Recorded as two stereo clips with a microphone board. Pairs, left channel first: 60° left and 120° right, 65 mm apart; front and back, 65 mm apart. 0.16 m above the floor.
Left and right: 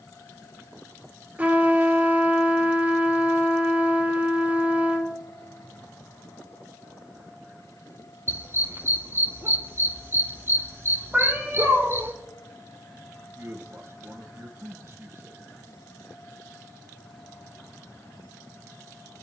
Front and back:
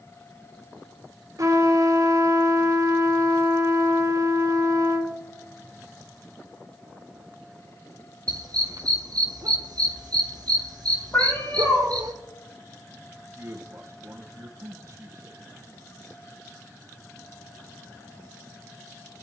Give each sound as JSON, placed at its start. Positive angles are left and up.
{"t": 1.4, "sound": "a trumpet", "azimuth_deg": 175, "distance_m": 3.0}
{"t": 8.3, "sound": "a dog barking", "azimuth_deg": -170, "distance_m": 1.9}
{"t": 11.1, "sound": "a cat meowing", "azimuth_deg": -50, "distance_m": 8.5}
{"t": 13.3, "sound": "a man speaking", "azimuth_deg": -155, "distance_m": 3.0}